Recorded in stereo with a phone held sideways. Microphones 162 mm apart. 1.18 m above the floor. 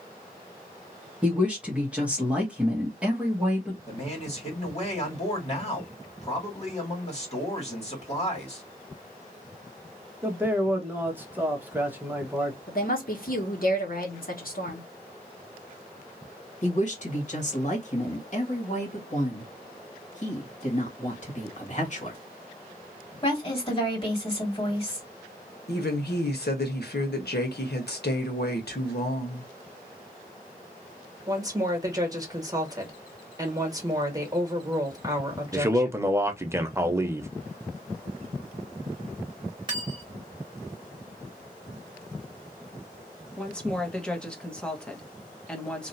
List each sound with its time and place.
1.2 s a woman speaking: 10° right (ahead or behind), 1.2 m
3.9 s a man speaking: 40° left (ahead or behind), 2.0 m
10.2 s a man speaking: 10° right (ahead or behind), 1.2 m
12.7 s a woman speaking: 60° left (ahead or behind), 1.5 m
16.6 s a woman speaking: 50° left (ahead or behind), 1.8 m
23.2 s a woman speaking: 35° left (ahead or behind), 2.5 m
25.7 s a woman speaking: 85° left, 1.3 m
31.3 s a woman speaking: 20° right (ahead or behind), 1.6 m
35.5 s a man speaking: 15° right (ahead or behind), 0.7 m
39.7 s cutlery clinking: 30° right (ahead or behind), 1.5 m
43.4 s a woman speaking: 5° left (ahead or behind), 1.2 m